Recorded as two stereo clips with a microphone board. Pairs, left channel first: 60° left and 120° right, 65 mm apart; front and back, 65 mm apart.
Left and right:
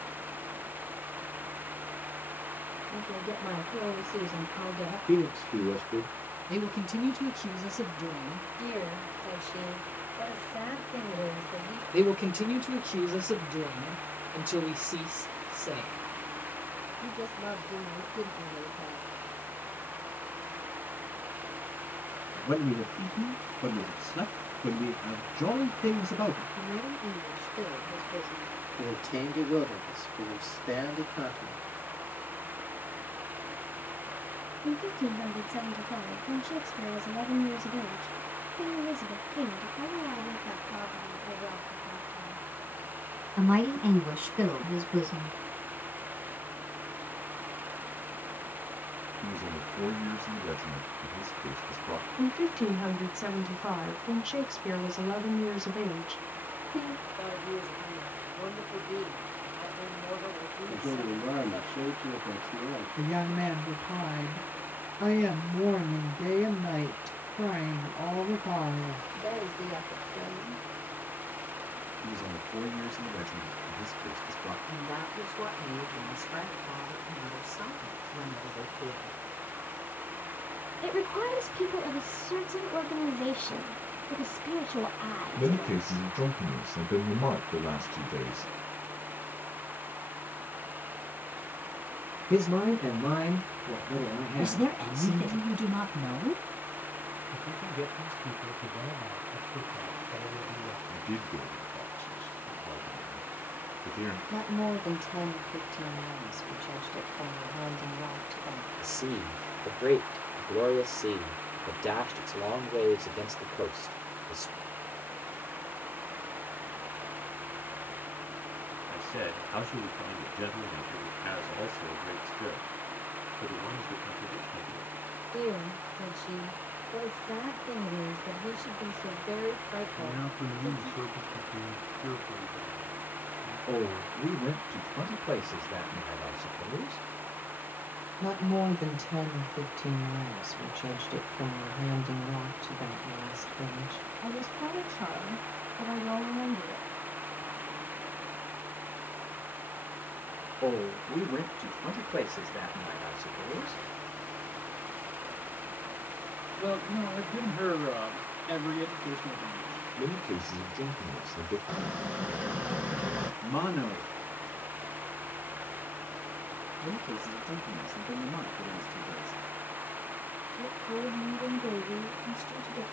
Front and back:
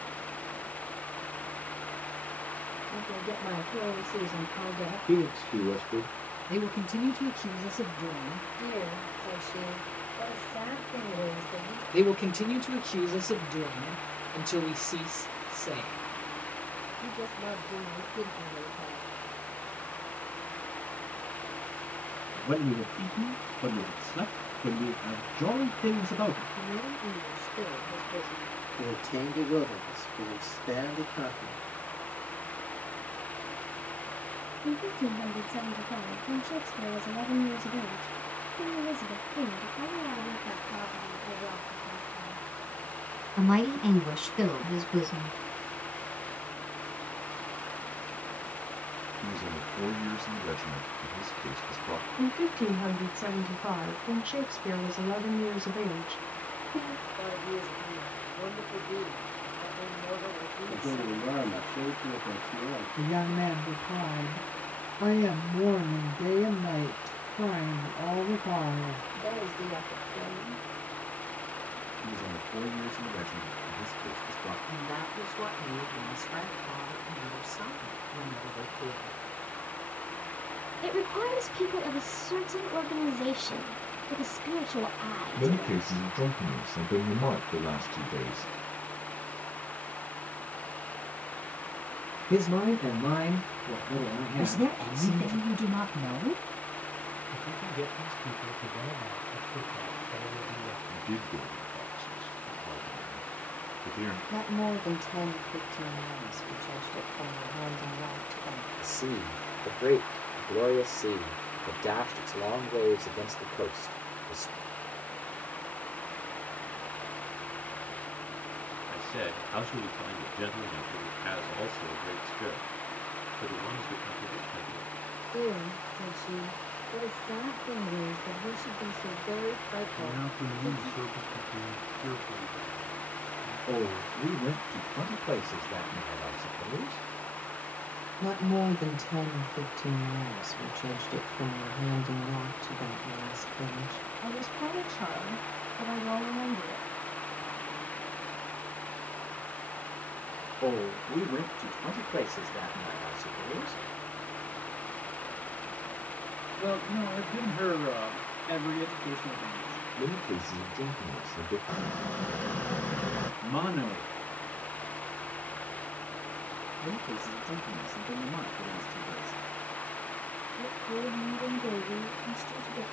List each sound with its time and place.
2.9 s a woman speaking: straight ahead, 2.5 m
5.1 s a man speaking: 15° left, 1.4 m
6.5 s a man speaking: 20° right, 1.5 m
8.6 s a woman speaking: 5° left, 4 m
11.9 s a man speaking: 65° right, 1.6 m
17.0 s a woman speaking: 10° left, 3.5 m
22.4 s a man speaking: 40° left, 2.0 m
26.6 s a woman speaking: 5° left, 2.5 m
28.8 s a man speaking: 10° right, 2.5 m
34.6 s a woman speaking: 30° right, 2.5 m
39.8 s a woman speaking: 25° right, 3 m
43.4 s a woman speaking: 120° right, 1.1 m
49.2 s a man speaking: 110° right, 1.6 m
52.2 s a woman speaking: 175° right, 1.0 m
57.0 s a woman speaking: 5° left, 4 m
60.7 s a man speaking: 20° right, 2.5 m
63.0 s a woman speaking: 20° right, 3.5 m
69.1 s a woman speaking: 5° left, 3 m
72.0 s a man speaking: 35° right, 1.9 m
74.7 s a woman speaking: 65° right, 1.8 m
80.8 s a woman speaking: 80° left, 1.1 m
85.4 s a man speaking: 30° left, 1.4 m
92.3 s a man speaking: 5° left, 1.6 m
94.4 s a man speaking: 175° right, 1.2 m
97.3 s a man speaking: 50° left, 1.4 m
100.9 s a man speaking: 40° left, 1.1 m
104.3 s a woman speaking: 10° right, 4 m
108.8 s a man speaking: 15° right, 4 m
118.9 s a man speaking: 60° left, 1.4 m
125.3 s a woman speaking: straight ahead, 3.5 m
130.0 s a man speaking: 75° left, 1.7 m
133.7 s a man speaking: 20° right, 2.5 m
138.2 s a woman speaking: straight ahead, 3 m
144.2 s a woman speaking: 100° right, 1.2 m
150.6 s a man speaking: straight ahead, 2.5 m
156.6 s a man speaking: 10° right, 2.5 m
160.0 s a man speaking: 15° right, 4 m
161.7 s a squeak: 55° right, 0.6 m
163.4 s a man speaking: 35° left, 2 m
166.8 s a man speaking: 10° left, 2 m
170.5 s a woman speaking: 5° left, 2 m